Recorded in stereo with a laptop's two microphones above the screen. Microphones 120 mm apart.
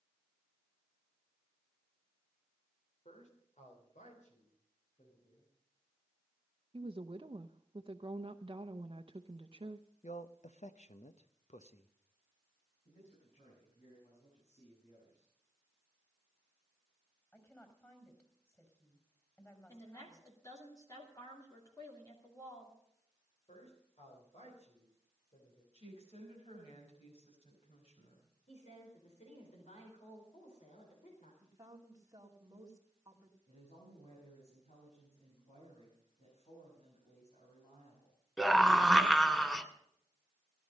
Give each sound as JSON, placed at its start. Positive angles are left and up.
{"t": 3.0, "sound": "a man speaking", "side_deg": 70, "distance_m": 3.0}
{"t": 6.7, "sound": "a woman speaking", "side_deg": -45, "distance_m": 0.7}
{"t": 10.0, "sound": "a man speaking", "side_deg": 75, "distance_m": 0.8}
{"t": 12.8, "sound": "a man speaking", "side_deg": 80, "distance_m": 6.5}
{"t": 17.3, "sound": "a woman speaking", "side_deg": 15, "distance_m": 4.5}
{"t": 19.7, "sound": "a woman speaking", "side_deg": 30, "distance_m": 2.5}
{"t": 23.5, "sound": "a man speaking", "side_deg": 60, "distance_m": 4.5}
{"t": 25.7, "sound": "a woman speaking", "side_deg": 55, "distance_m": 5.5}
{"t": 28.5, "sound": "a woman speaking", "side_deg": 80, "distance_m": 4.5}
{"t": 31.4, "sound": "a woman speaking", "side_deg": -30, "distance_m": 2.0}
{"t": 33.5, "sound": "a woman speaking", "side_deg": 70, "distance_m": 6.0}
{"t": 38.4, "sound": "a scream", "side_deg": 5, "distance_m": 3.0}